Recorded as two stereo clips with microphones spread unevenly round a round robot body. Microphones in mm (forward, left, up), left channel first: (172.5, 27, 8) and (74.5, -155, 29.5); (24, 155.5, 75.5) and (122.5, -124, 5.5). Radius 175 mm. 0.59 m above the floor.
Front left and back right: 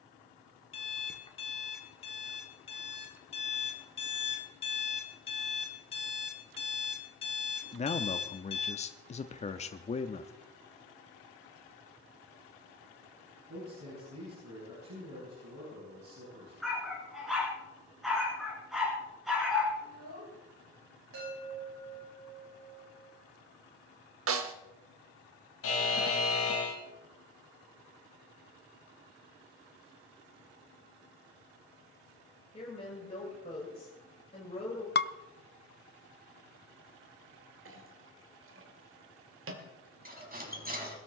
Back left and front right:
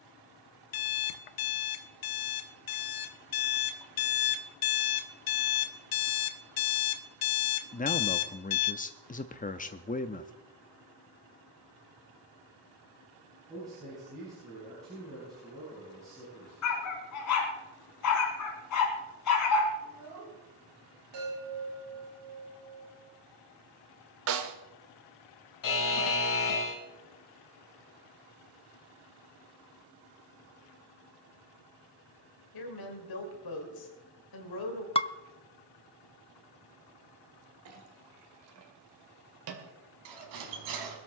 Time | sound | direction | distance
0.7 | an alarm clock | 125° left | 0.7 m
7.7 | a man speaking | 40° left | 0.7 m
13.5 | a man speaking | 150° right | 5 m
16.6 | a dog barking | 155° left | 1.6 m
19.8 | a child speaking | 130° right | 9 m
21.1 | a chime | 115° right | 9.5 m
24.3 | a snare drum | 110° right | 1.2 m
25.6 | a buzzer | 90° left | 2.5 m
32.5 | a woman speaking | 135° left | 2.5 m
35.0 | dishes clattering | 30° left | 0.7 m
37.6 | a clink | 100° right | 1.8 m
40.0 | cutlery clinking | 70° right | 3 m